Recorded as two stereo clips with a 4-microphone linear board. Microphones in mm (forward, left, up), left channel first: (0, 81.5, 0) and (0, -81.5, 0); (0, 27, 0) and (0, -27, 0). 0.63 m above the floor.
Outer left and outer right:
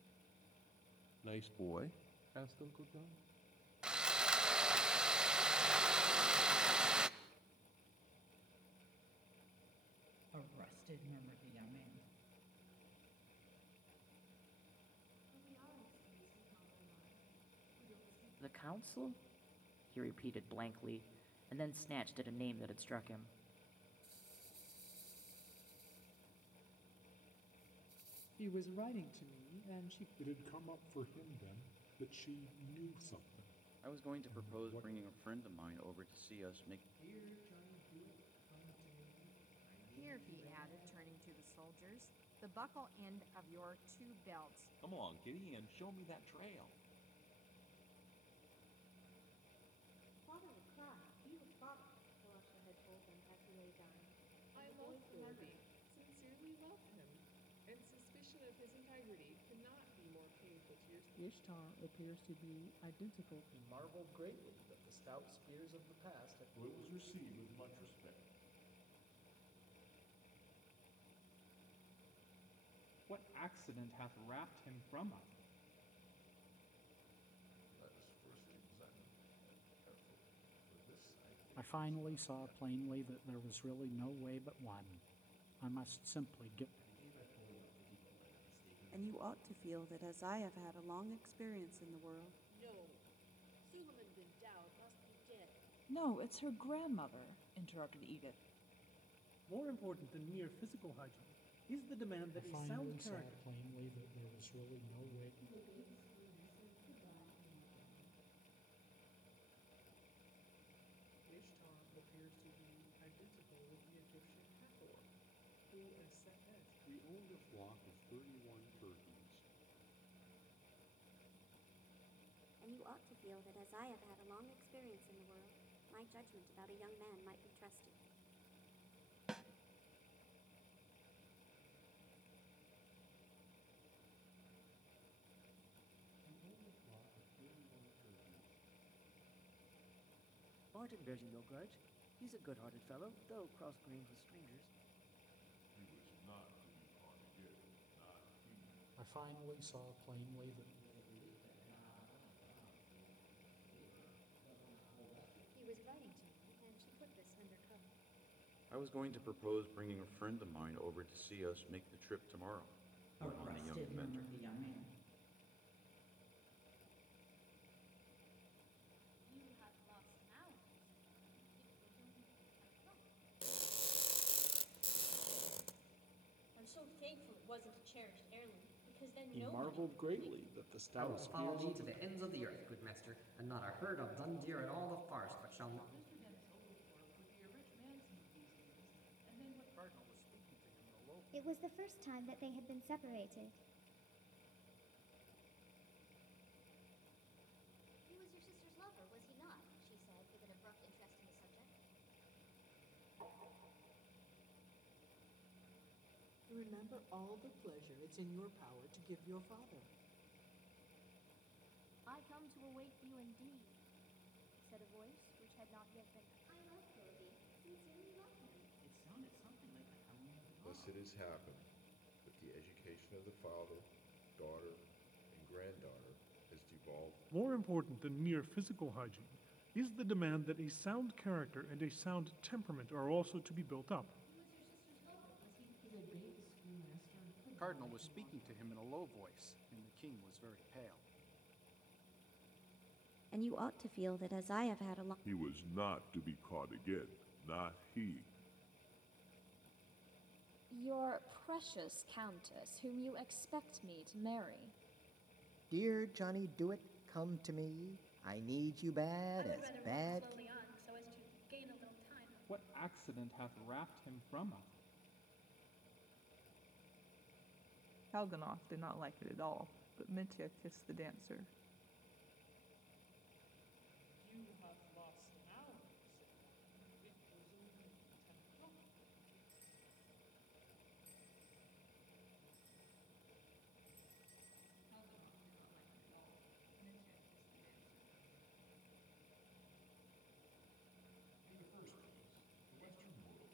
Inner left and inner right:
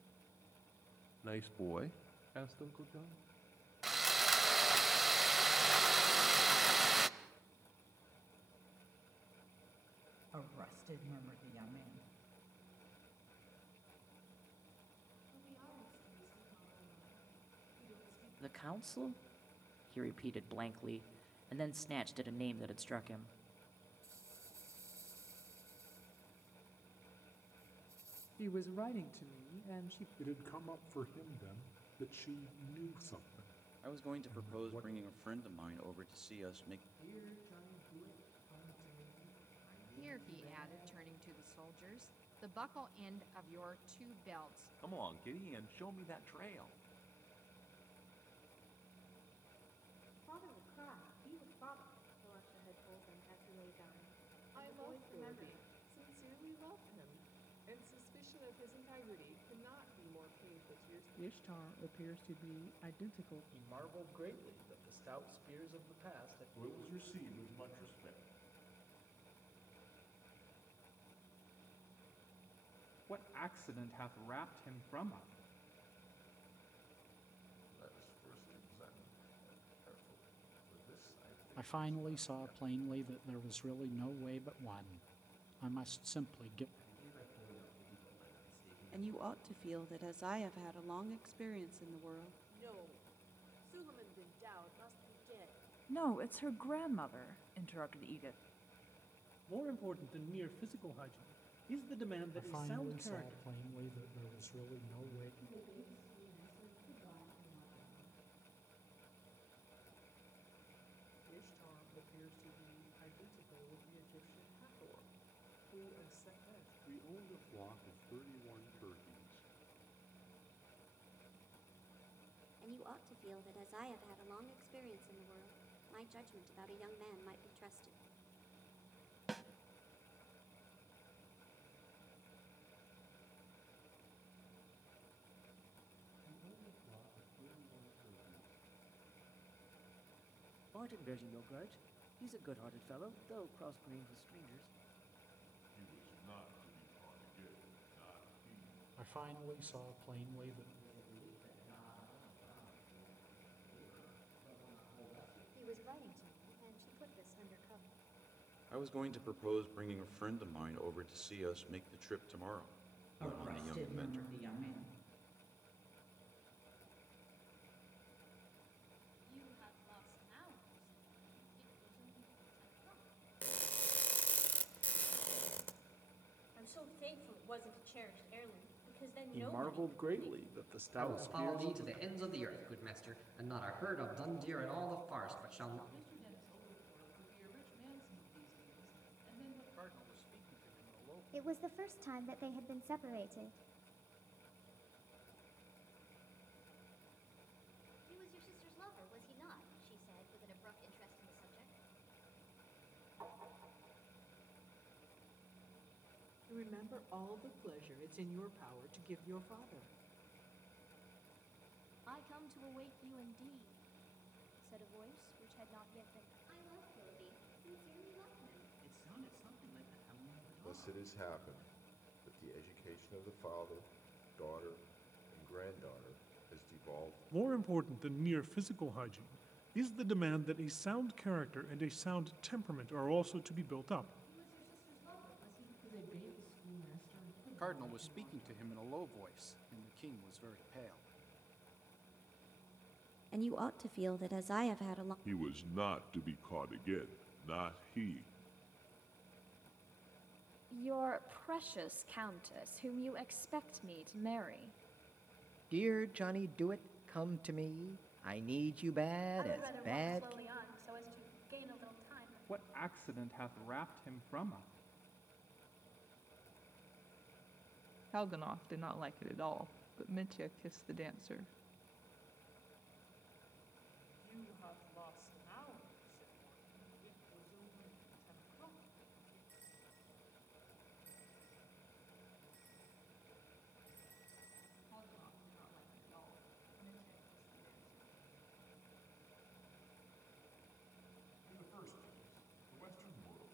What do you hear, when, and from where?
1.2 s a man speaking: 45° left (ahead or behind), 0.8 m; by 3.2 s 40° right (ahead or behind), 1.4 m
3.8 s sawing: 5° right (ahead or behind), 0.8 m
10.3 s a woman speaking: 70° right (ahead or behind), 3.5 m
15.3 s a woman speaking: 10° right (ahead or behind), 6 m
18.4 s a man speaking: 10° left (ahead or behind), 0.9 m
24.0 s a rattle: 75° right (ahead or behind), 4.5 m
28.4 s a woman speaking: 50° left (ahead or behind), 1.0 m
30.2 s a man speaking: 50° left (ahead or behind), 1.6 m
33.8 s a man speaking: 10° right (ahead or behind), 0.8 m
37.0 s a man speaking: 80° left, 7 m
40.0 s a woman speaking: 15° right (ahead or behind), 0.6 m
44.8 s a man speaking: 40° left (ahead or behind), 0.9 m
50.3 s a woman speaking: 40° left (ahead or behind), 2 m
54.5 s a woman speaking: 60° right (ahead or behind), 2 m
61.2 s a woman speaking: 30° left (ahead or behind), 0.6 m
63.5 s a man speaking: 30° right (ahead or behind), 2.5 m
66.5 s a man speaking: 35° left (ahead or behind), 4 m
73.1 s a man speaking: 45° left (ahead or behind), 1.0 m
77.7 s a man speaking: 55° left (ahead or behind), 3.5 m
81.6 s a man speaking: 10° left (ahead or behind), 0.5 m
86.8 s a man speaking: 40° left (ahead or behind), 8.5 m
88.9 s a woman speaking: 15° right (ahead or behind), 0.8 m
92.5 s a woman speaking: 55° right (ahead or behind), 1.6 m
95.9 s a woman speaking: 35° left (ahead or behind), 0.6 m
99.5 s a man speaking: 15° left (ahead or behind), 1.0 m
102.3 s a man speaking: 60° left (ahead or behind), 1.7 m
105.4 s a woman speaking: 65° left (ahead or behind), 8 m
111.3 s a woman speaking: 65° left (ahead or behind), 2.5 m
116.8 s a man speaking: 40° left (ahead or behind), 1.7 m
122.6 s a woman speaking: 10° right (ahead or behind), 1.5 m
129.3 s a snare drum: 5° right (ahead or behind), 0.8 m
136.2 s a man speaking: 20° right (ahead or behind), 4 m
140.7 s a man speaking: centre (ahead or behind), 0.9 m
145.7 s a man speaking: 30° left (ahead or behind), 5 m
149.0 s a man speaking: 25° right (ahead or behind), 2 m
150.8 s a man speaking: 50° left (ahead or behind), 9 m
155.6 s a woman speaking: 60° right (ahead or behind), 2 m
158.7 s a man speaking: 10° right (ahead or behind), 1.4 m
163.2 s a woman speaking: 15° left (ahead or behind), 9 m
169.2 s a woman speaking: 10° right (ahead or behind), 3.5 m
173.4 s crushing: 35° left (ahead or behind), 1.5 m
176.6 s a woman speaking: 40° left (ahead or behind), 3 m
179.3 s a man speaking: 40° right (ahead or behind), 1.1 m
181.0 s a man speaking: 15° right (ahead or behind), 6 m
185.9 s a woman speaking: 5° left (ahead or behind), 4.5 m
189.7 s a man speaking: 15° right (ahead or behind), 3 m
191.3 s a woman speaking: 50° right (ahead or behind), 0.9 m
198.1 s a woman speaking: 25° left (ahead or behind), 3 m
203.2 s tapping: 50° right (ahead or behind), 3 m
206.5 s a woman speaking: 25° right (ahead or behind), 2 m
212.1 s a woman speaking: 10° right (ahead or behind), 1.0 m
216.5 s a woman speaking: 15° right (ahead or behind), 9.5 m
218.8 s a man speaking: 10° right (ahead or behind), 5.5 m
220.6 s a man speaking: 70° left (ahead or behind), 1.8 m
227.3 s a man speaking: 10° right (ahead or behind), 0.5 m
234.3 s a woman speaking: 65° left (ahead or behind), 9.5 m
235.8 s a woman speaking: 25° left (ahead or behind), 6 m
237.6 s a man speaking: 5° right (ahead or behind), 0.6 m
243.3 s a woman speaking: 5° left (ahead or behind), 0.5 m
245.2 s a man speaking: 15° left (ahead or behind), 0.5 m
250.7 s a woman speaking: 30° right (ahead or behind), 0.8 m
255.7 s a man speaking: 25° right (ahead or behind), 0.6 m
259.4 s a woman speaking: 70° right (ahead or behind), 3.5 m
262.5 s a man speaking: 35° left (ahead or behind), 0.8 m
268.1 s a woman speaking: 15° right (ahead or behind), 0.6 m
274.1 s a woman speaking: 55° left (ahead or behind), 3 m
279.5 s a bell: 35° left (ahead or behind), 10 m
284.9 s a woman speaking: 80° left, 6 m
291.5 s a man speaking: 70° left (ahead or behind), 5.5 m